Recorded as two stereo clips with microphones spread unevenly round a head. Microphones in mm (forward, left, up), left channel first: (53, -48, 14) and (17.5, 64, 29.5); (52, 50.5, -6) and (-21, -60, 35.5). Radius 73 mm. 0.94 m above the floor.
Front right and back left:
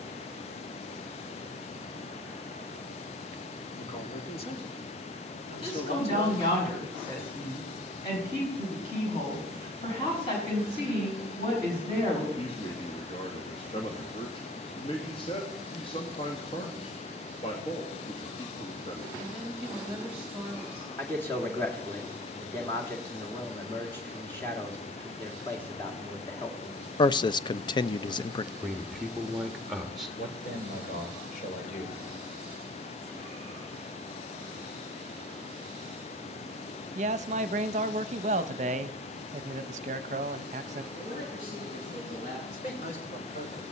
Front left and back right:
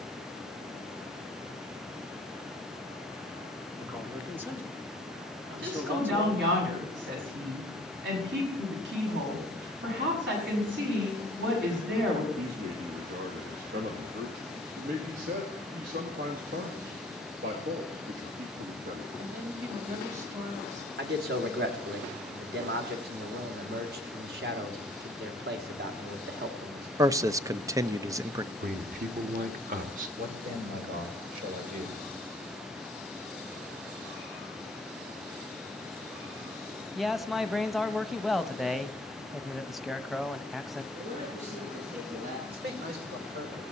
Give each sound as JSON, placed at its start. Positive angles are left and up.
{"t": 3.8, "sound": "a man speaking", "azimuth_deg": -45, "distance_m": 2.5}
{"t": 5.5, "sound": "a woman speaking", "azimuth_deg": -130, "distance_m": 7.0}
{"t": 12.3, "sound": "a man speaking", "azimuth_deg": -110, "distance_m": 2.0}
{"t": 19.2, "sound": "a woman speaking", "azimuth_deg": -170, "distance_m": 2.5}
{"t": 21.0, "sound": "a man speaking", "azimuth_deg": -145, "distance_m": 2.0}
{"t": 27.0, "sound": "a man speaking", "azimuth_deg": -45, "distance_m": 0.6}
{"t": 28.6, "sound": "a man speaking", "azimuth_deg": -160, "distance_m": 1.4}
{"t": 30.2, "sound": "a man speaking", "azimuth_deg": -100, "distance_m": 3.0}
{"t": 37.0, "sound": "a man speaking", "azimuth_deg": 140, "distance_m": 0.7}
{"t": 40.9, "sound": "a man speaking", "azimuth_deg": -90, "distance_m": 9.5}
{"t": 42.5, "sound": "a man speaking", "azimuth_deg": -110, "distance_m": 3.5}